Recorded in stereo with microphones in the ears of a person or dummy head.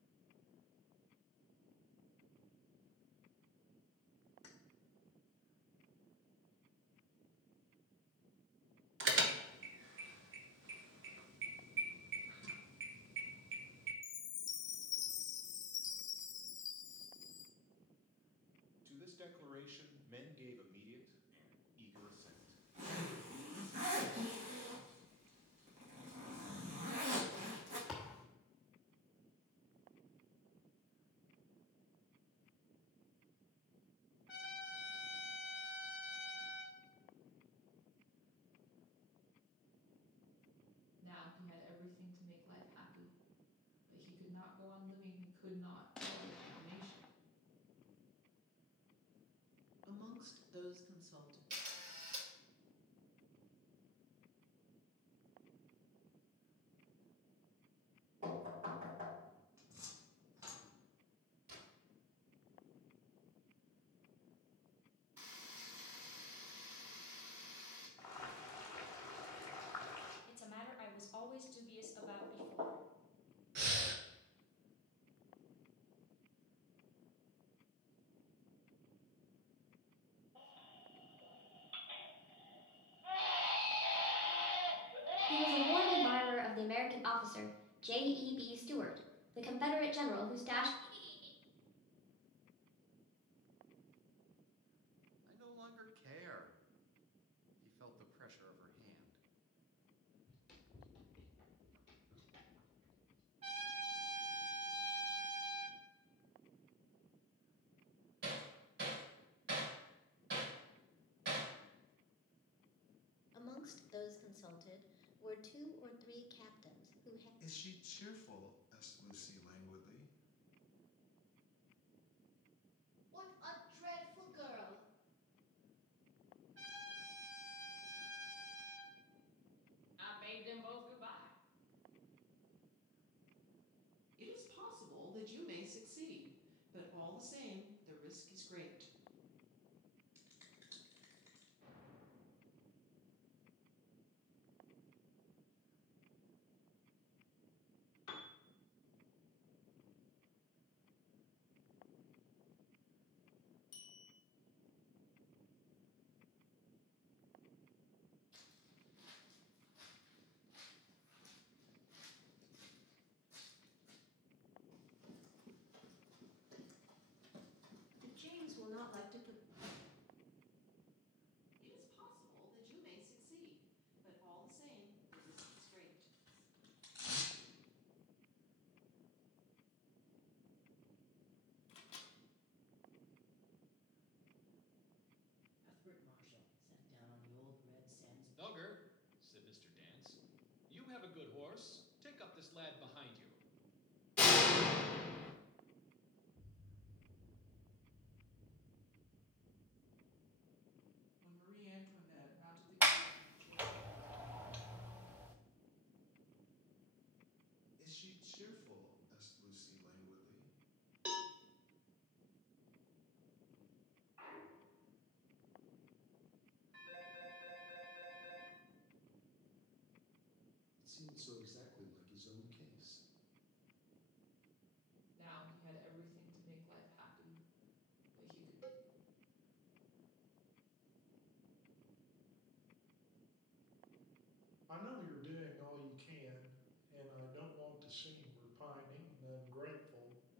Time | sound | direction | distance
4.4 | keys jangling | 30° left (ahead or behind) | 1.1 m
9.0 | an alarm | 65° right (ahead or behind) | 1.0 m
14.0 | a chime | 20° left (ahead or behind) | 0.5 m
18.9 | a man speaking | 15° right (ahead or behind) | 1.1 m
21.9 | a zipper | 40° right (ahead or behind) | 1.9 m
27.9 | a thud | centre (ahead or behind) | 1.0 m
34.3 | a trumpet | 5° right (ahead or behind) | 1.2 m
41.0 | a woman speaking | 80° right | 1.8 m
46.0 | a gunshot | 5° left (ahead or behind) | 0.8 m
49.9 | a woman speaking | 65° right (ahead or behind) | 1.5 m
51.5 | a camera shutter | 50° right (ahead or behind) | 2.5 m
58.2 | knocking | 45° right (ahead or behind) | 3 m
59.6 | a cupboard door | 20° right (ahead or behind) | 1.2 m
61.5 | a gunshot | 60° right (ahead or behind) | 3.5 m
65.2 | a buzzer | 15° right (ahead or behind) | 1.9 m
68.0 | boiling | 15° left (ahead or behind) | 2.5 m
70.3 | a woman speaking | 30° left (ahead or behind) | 1.4 m
71.8 | knocking | 35° right (ahead or behind) | 1.9 m
73.5 | breathing | 65° right (ahead or behind) | 1.0 m
80.3 | a baby crying | 15° right (ahead or behind) | 1.1 m
85.3 | a woman speaking | 5° right (ahead or behind) | 1.7 m
90.8 | a giggle | 65° right (ahead or behind) | 1.5 m
95.3 | a man speaking | 75° right (ahead or behind) | 0.8 m
100.3 | running footsteps | 5° left (ahead or behind) | 1.7 m
103.4 | a trumpet | 40° right (ahead or behind) | 1.3 m
108.2 | hammering | 65° right (ahead or behind) | 2.5 m
113.3 | a woman speaking | 25° left (ahead or behind) | 1.0 m
117.4 | a man speaking | 50° left (ahead or behind) | 1.0 m
123.1 | a woman speaking | 55° right (ahead or behind) | 1.6 m
126.5 | a trumpet | 75° right (ahead or behind) | 3 m
130.0 | a woman speaking | 60° right (ahead or behind) | 3 m
134.2 | a woman speaking | 50° right (ahead or behind) | 1.2 m
140.2 | a finger snap | 15° right (ahead or behind) | 2 m
141.6 | an explosion | 70° right (ahead or behind) | 3 m
148.1 | a piano | 20° left (ahead or behind) | 1.0 m
153.7 | a bell | 30° left (ahead or behind) | 1.1 m
158.3 | footsteps | 10° right (ahead or behind) | 1.8 m
164.7 | running footsteps | 40° right (ahead or behind) | 1.9 m
168.0 | a woman speaking | 85° right | 2.5 m
169.5 | a whoosh | 15° right (ahead or behind) | 0.7 m
171.6 | a woman speaking | 5° right (ahead or behind) | 2.5 m
175.1 | tearing paper | 20° right (ahead or behind) | 1.4 m
181.7 | a microwave | 30° left (ahead or behind) | 0.8 m
185.6 | a man speaking | 45° right (ahead or behind) | 2 m
188.4 | a man speaking | 5° right (ahead or behind) | 1.3 m
194.2 | a door slam | 5° left (ahead or behind) | 1.3 m
196.3 | an explosion | 50° right (ahead or behind) | 2 m
201.2 | a woman speaking | 35° right (ahead or behind) | 2.5 m
202.8 | a sliding door | 15° right (ahead or behind) | 0.6 m
207.8 | a man speaking | 45° right (ahead or behind) | 2.5 m
211.1 | a cowbell | 10° right (ahead or behind) | 0.8 m
214.2 | a clunk | 20° right (ahead or behind) | 1.8 m
216.7 | a phone ringing | 70° right (ahead or behind) | 3 m
220.8 | a man speaking | 40° right (ahead or behind) | 2 m
225.2 | a woman speaking | 45° right (ahead or behind) | 3.5 m
228.6 | a cowbell | 15° right (ahead or behind) | 0.7 m
234.7 | a man speaking | 30° right (ahead or behind) | 2.5 m